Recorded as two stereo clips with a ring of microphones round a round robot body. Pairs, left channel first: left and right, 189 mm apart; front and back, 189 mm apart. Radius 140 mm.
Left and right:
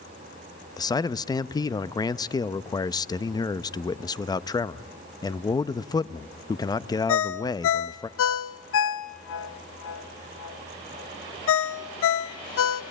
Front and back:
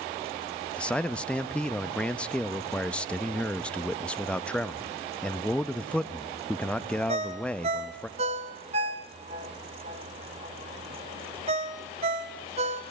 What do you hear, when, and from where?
0.8 s a man speaking: 75° left, 0.6 m
7.1 s a ringtone: 110° left, 0.6 m